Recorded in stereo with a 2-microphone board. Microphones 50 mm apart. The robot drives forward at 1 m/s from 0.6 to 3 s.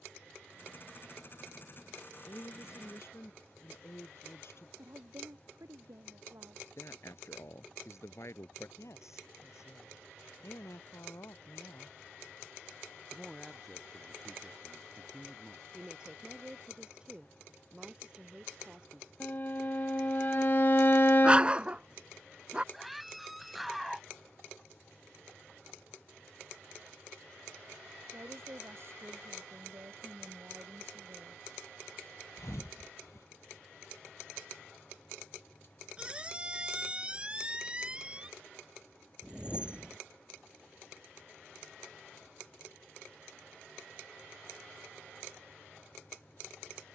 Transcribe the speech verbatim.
Amy the submission and Abe edged to... But I've been a pretty game of love. That, after all, is the vital question. Yes, I said. We're not far off now. The more abject of the two victims continued marching. You may take my word for this, too. My sister hates Crosby. Right as they thus stood talking, there came in riding Seville.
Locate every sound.
2.3 s a woman speaking: 65° left (ahead or behind); by 4.7 s 55° left (ahead or behind)
4.8 s a woman speaking: 80° right
6.8 s a man speaking: 65° left (ahead or behind)
8.8 s a woman speaking: 75° left (ahead or behind)
13.1 s a man speaking: 5° left (ahead or behind)
15.7 s a woman speaking: 15° right (ahead or behind)
19.2 s a violin: 40° left (ahead or behind)
21.2 s a dog barking: 25° right (ahead or behind)
22.7 s a scream: 5° right (ahead or behind)
28.1 s a woman speaking: 55° right (ahead or behind)
32.4 s a thud: 85° left
36.0 s a squeak: 25° right (ahead or behind)
39.2 s a whoosh: 20° right (ahead or behind)